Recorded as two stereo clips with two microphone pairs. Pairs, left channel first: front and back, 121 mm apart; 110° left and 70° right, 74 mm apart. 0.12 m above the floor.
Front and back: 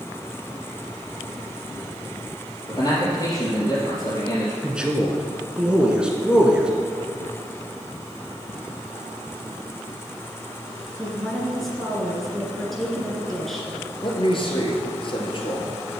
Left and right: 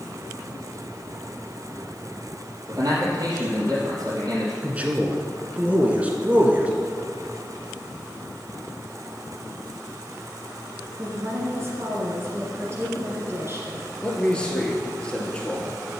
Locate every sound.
2.7 s a man speaking: 45° right, 3 m
4.6 s a man speaking: 110° right, 1.1 m
11.0 s a woman speaking: 85° right, 2.0 m
14.0 s a man speaking: 35° left, 1.9 m